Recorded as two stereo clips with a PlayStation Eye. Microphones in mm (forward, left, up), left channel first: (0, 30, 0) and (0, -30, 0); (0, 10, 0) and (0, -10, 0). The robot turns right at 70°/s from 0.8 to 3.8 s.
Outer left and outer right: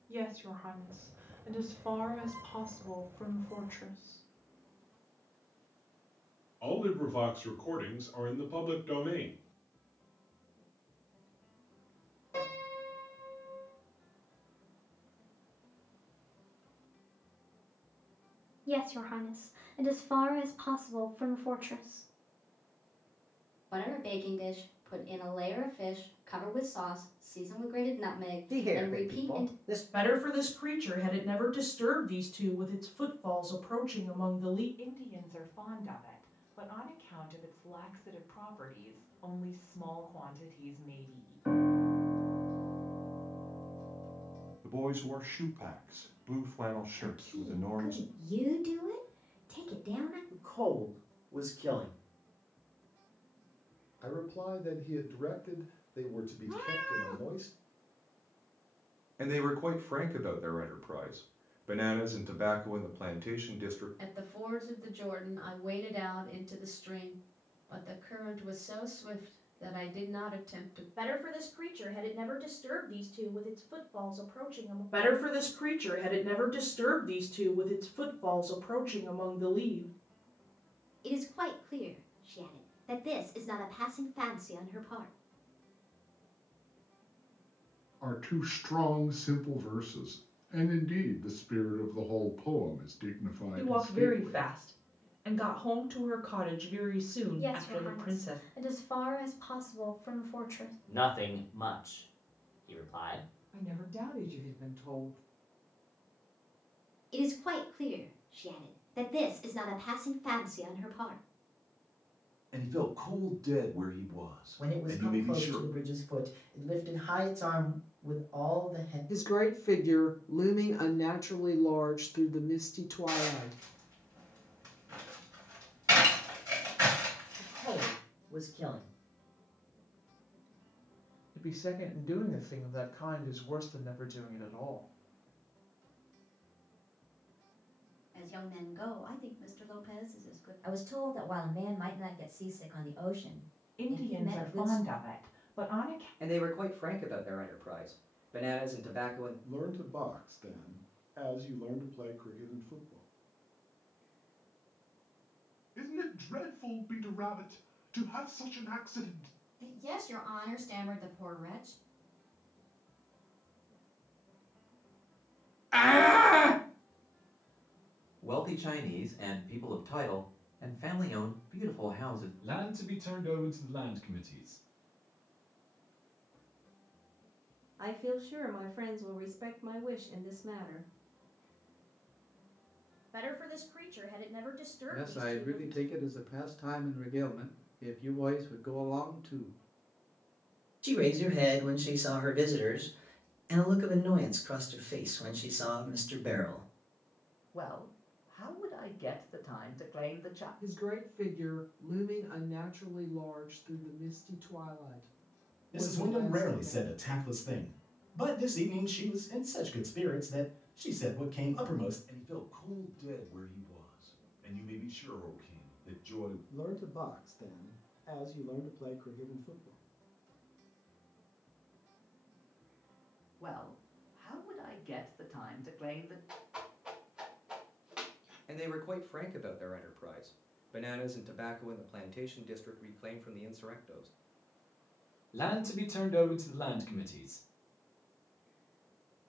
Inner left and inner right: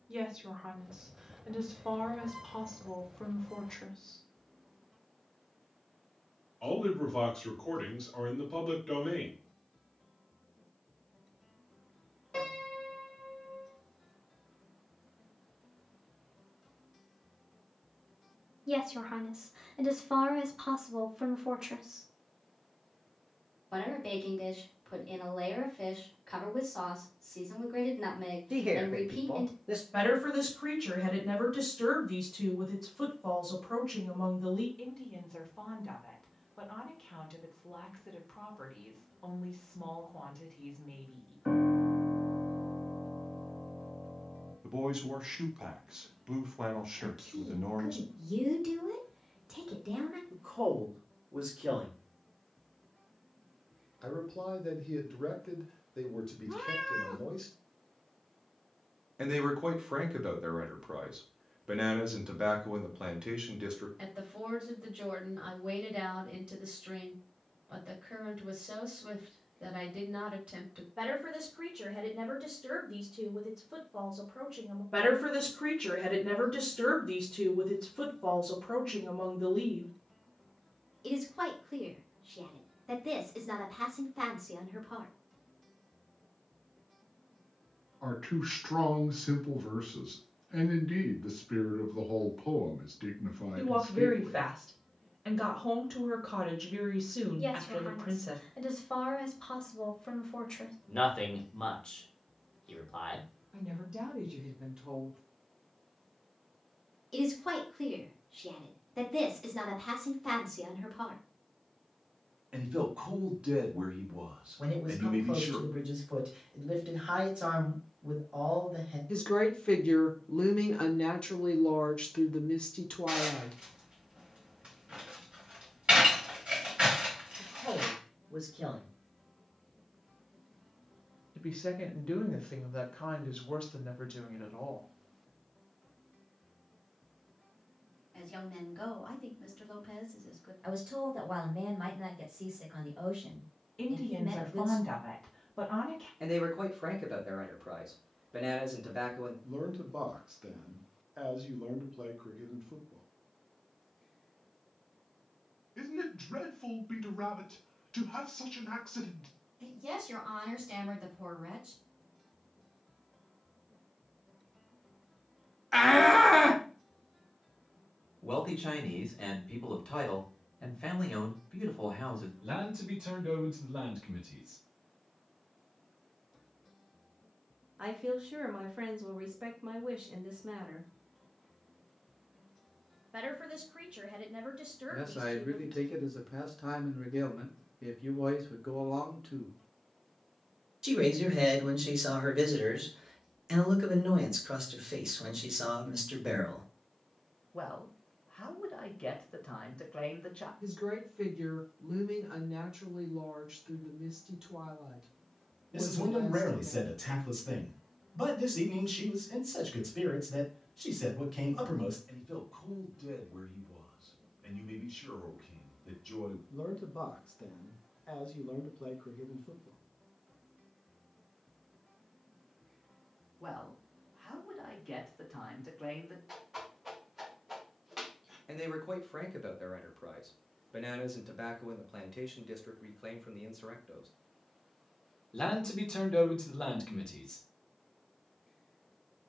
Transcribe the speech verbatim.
Yes, your highness, and as far as possible from the fortress. All LibriVox recordings are in the public domain. Yes, your highness, and as far as possible from the fortress. Put in a baking dish, put in a layer of fish, cover with sauce, season with grated nutmeg, here, and repeat until... This better for this creature had it never disturbed these two with its footfalls approaching among the le- Indians are fond of it, but on account of its laxative properties, only small quantities may be eaten. The boys wore shoe packs, blue flannel shirts Akeem, with enormous... Couldn't you do it? Take it down? The cold was killing. I replied that he had directed they were to be kept in a moist... And they were quite frank about their enterprise. Bananas and tobacco in the plantation district. At the fords of the Jordan, I waded out into the stream, but the current was so swift that I did not attempt to... Better for this creature had it never disturbed these two with its footfalls approaching among... Better for this creature had it never disturbed these two with its footfalls approaching among the leaves. It is quite clear, she added, that this is not a passing fancy on her part. Are two strong, simple verses, and indeed the spirit of the whole poem is dignified. She walked very fast, and got home to her cottage very soon yes, after the Highness, princess. And as far as possible from the fortress. Nothing much, he replied. I never doubted you had been told. It is quite clear, she added, that this is not a passing fancy on her part. And he felt cold dead where he was. When it was and come close sure. to the bridge's foot, it lifted high its arm with all the head. His great figure looming unnaturally large through the misty twilight. The cold was killing. To be second in doing a thing of that kind is worse than never doing it at all. As young men go, I think Mister Lopez is as good. I was told that while a man might not get seasick on the ocean, Indians are fond of it, but on account... And they were quite frank about their enterprise. Bananas and tobacco and... Learn to box, then, as you learn to play cricket and football. Isn't it dreadful, Peter Rabbit, to have such an accident? Yes, Your Honor, stammered the poor wretch. Ah! Wealthy Chinese and people of title and family-owned beautiful houses. Land to be turned over to the land committees. I feel sure my friends will respect my wish in this matter. Better for this creature had it never disturbed yes, these two. Yes, I'd really take it as a pastime and regalement if you boys would go along too. She raised her head when she saw her visitors, and a look of annoyance crossed her face when she saw Mister Barrel. Well, how would I get the time to claim the child? His great figure, looming unnaturally large through the misty twilight. Missus Wyndham rarely said a tactless thing, but this evening she was in such good spirits that she said what came uppermost. And he felt cold dead where he was. And you may be sure, O King, that joy... Learn to box, then, as you learn to play cricket and football. Well, how would I get the time to claim the... And they were quite frank about their enterprise. Bananas and tobacco in the plantation district reclaimed from the insurrectos. Land to be turned over to the land committees.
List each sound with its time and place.
0.1 s a woman speaking: 40° right (ahead or behind), 0.7 m; by 4.2 s 35° left (ahead or behind), 0.7 m
6.6 s a man speaking: 35° left (ahead or behind), 1.3 m
12.3 s a piano: 50° left (ahead or behind), 1.0 m
18.7 s a woman speaking: 30° right (ahead or behind), 0.7 m
23.7 s a woman speaking: 15° left (ahead or behind), 1.5 m
28.5 s a man speaking: 65° right (ahead or behind), 0.7 m
29.9 s a woman speaking: 10° left (ahead or behind), 1.6 m
34.8 s a woman speaking: 40° left (ahead or behind), 0.9 m
41.5 s a piano: 20° right (ahead or behind), 0.8 m
44.6 s a man speaking: 40° right (ahead or behind), 0.6 m
47.0 s a woman speaking: 20° right (ahead or behind), 1.0 m
50.3 s a woman speaking: 60° right (ahead or behind), 1.1 m
54.0 s a man speaking: 35° left (ahead or behind), 0.8 m
56.5 s a cat meowing: 15° right (ahead or behind), 0.6 m
59.2 s a man speaking: 40° right (ahead or behind), 0.6 m
64.0 s a woman speaking: 85° right, 1.4 m
71.0 s a woman speaking: 20° right (ahead or behind), 0.7 m
74.9 s a woman speaking: 40° left (ahead or behind), 0.8 m
81.0 s a woman speaking: 5° right (ahead or behind), 0.9 m
88.0 s a man speaking: 5° left (ahead or behind), 1.7 m
93.6 s a woman speaking: 20° right (ahead or behind), 0.7 m
97.4 s a woman speaking: 50° left (ahead or behind), 0.8 m
100.9 s a man speaking: 55° left (ahead or behind), 0.8 m
103.5 s a woman speaking: 40° right (ahead or behind), 0.8 m
107.1 s a woman speaking: 5° right (ahead or behind), 1.1 m
112.5 s a man speaking: 85° right, 0.9 m
114.6 s a man speaking: 70° right (ahead or behind), 1.6 m
119.1 s a woman speaking: 65° left (ahead or behind), 0.5 m
123.1 s dishes clattering: 85° right, 1.6 m
127.4 s a woman speaking: 65° right (ahead or behind), 1.0 m
131.3 s a woman speaking: 70° left (ahead or behind), 0.7 m
138.1 s a woman speaking: 55° left (ahead or behind), 1.4 m
140.6 s a woman speaking: 60° right (ahead or behind), 1.1 m
143.8 s a woman speaking: 25° left (ahead or behind), 0.9 m
146.2 s a man speaking: 35° right (ahead or behind), 0.7 m
149.4 s a man speaking: 40° right (ahead or behind), 0.7 m
155.8 s a man speaking: 35° left (ahead or behind), 0.8 m
159.6 s a woman speaking: 85° right, 1.5 m
165.7 s a shout: 5° left (ahead or behind), 0.5 m
168.2 s a man speaking: 60° left (ahead or behind), 1.0 m
172.4 s a man speaking: 80° right, 1.3 m
177.8 s a woman speaking: 80° right, 0.8 m
183.1 s a woman speaking: 55° right (ahead or behind), 0.7 m
184.9 s a man speaking: 10° left (ahead or behind), 0.8 m
190.8 s a man speaking: 30° right (ahead or behind), 0.9 m
197.5 s a man speaking: 70° left (ahead or behind), 0.8 m
200.6 s a woman speaking: 35° right (ahead or behind), 0.9 m
205.7 s a man speaking: 10° left (ahead or behind), 1.7 m
212.1 s a man speaking: 10° right (ahead or behind), 1.3 m
216.5 s a man speaking: 85° left, 0.8 m
223.4 s a man speaking: centre (ahead or behind), 1.2 m
226.3 s a whoosh: 15° right (ahead or behind), 0.6 m
228.5 s a man speaking: centre (ahead or behind), 0.7 m
235.3 s a man speaking: 45° left (ahead or behind), 0.8 m